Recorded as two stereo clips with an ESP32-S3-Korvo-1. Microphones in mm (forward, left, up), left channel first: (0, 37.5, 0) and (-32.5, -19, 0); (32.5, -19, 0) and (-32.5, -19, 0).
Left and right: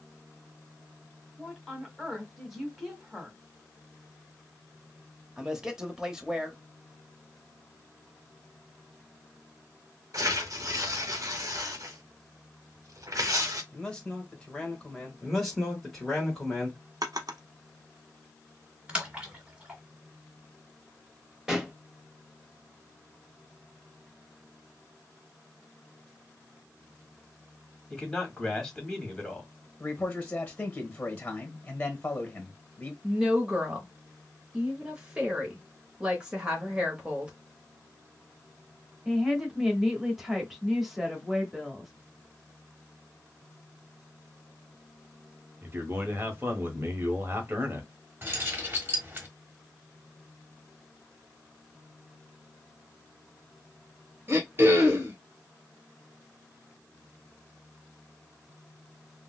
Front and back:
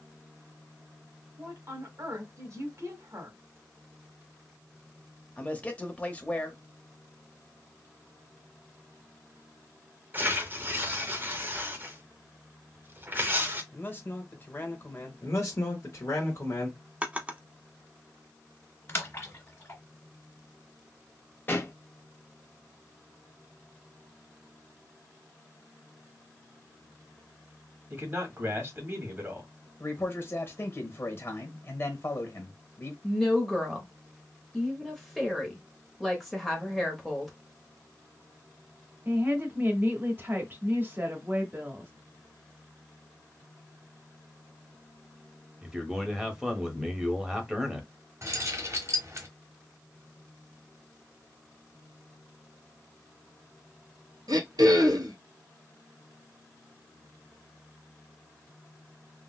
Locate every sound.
1.4 s a woman speaking: 150° left, 1.6 m
5.4 s a man speaking: 50° right, 0.9 m
10.1 s tearing paper: 130° right, 1.0 m
13.7 s a man speaking: 5° right, 1.2 m
15.2 s a man speaking: 20° right, 1.3 m
17.0 s a drawer: 110° right, 0.8 m
18.9 s a splash: 50° right, 1.4 m
21.5 s a pop: 45° right, 1.8 m
27.9 s a man speaking: 140° left, 2 m
29.8 s a man speaking: 5° left, 1.2 m
33.0 s a woman speaking: 85° right, 0.8 m
39.0 s a woman speaking: 155° left, 1.0 m
45.6 s a man speaking: 105° right, 1.1 m
48.2 s keys jangling: 165° right, 1.1 m
54.3 s throat clearing: 175° right, 1.3 m